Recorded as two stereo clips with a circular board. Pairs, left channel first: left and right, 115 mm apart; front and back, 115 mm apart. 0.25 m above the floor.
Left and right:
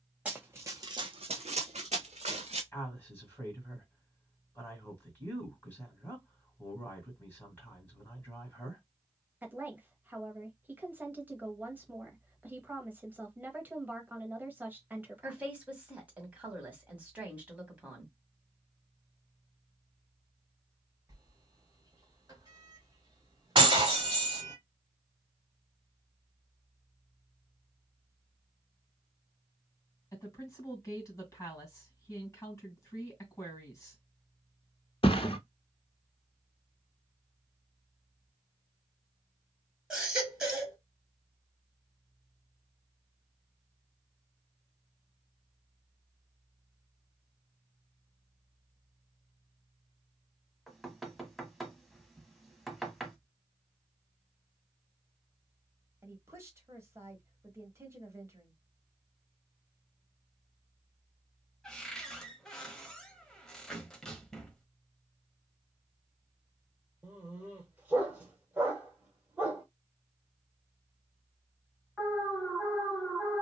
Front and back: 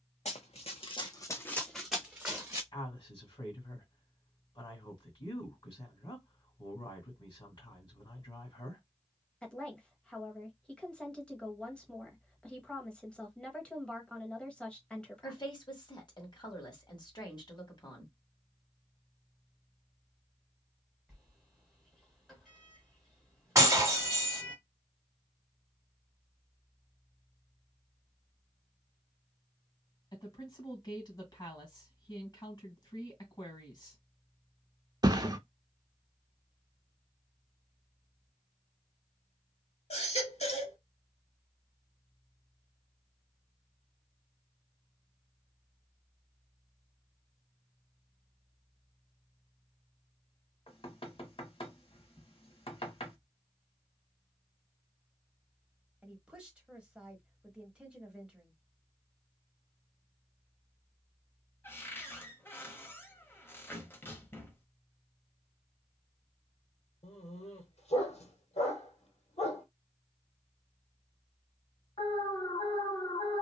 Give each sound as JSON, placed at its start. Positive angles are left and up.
{"t": 0.2, "sound": "running footsteps", "azimuth_deg": -10, "distance_m": 1.1}
{"t": 2.7, "sound": "a woman speaking", "azimuth_deg": 25, "distance_m": 2.0}
{"t": 9.4, "sound": "a woman speaking", "azimuth_deg": -60, "distance_m": 1.0}
{"t": 15.2, "sound": "a woman speaking", "azimuth_deg": -20, "distance_m": 1.8}
{"t": 21.1, "sound": "a sliding door", "azimuth_deg": -90, "distance_m": 1.7}
{"t": 23.6, "sound": "breaking glass", "azimuth_deg": -120, "distance_m": 1.2}
{"t": 30.1, "sound": "a woman speaking", "azimuth_deg": 35, "distance_m": 2.0}
{"t": 35.0, "sound": "a thud", "azimuth_deg": 130, "distance_m": 0.6}
{"t": 39.9, "sound": "a baby crying", "azimuth_deg": -10, "distance_m": 1.7}
{"t": 50.7, "sound": "knocking", "azimuth_deg": 0, "distance_m": 0.9}
{"t": 56.0, "sound": "a woman speaking", "azimuth_deg": -110, "distance_m": 1.2}
{"t": 61.6, "sound": "a cupboard door", "azimuth_deg": 15, "distance_m": 0.8}
{"t": 67.0, "sound": "a dog barking", "azimuth_deg": -15, "distance_m": 1.6}
{"t": 72.0, "sound": "an alarm", "azimuth_deg": -5, "distance_m": 2.0}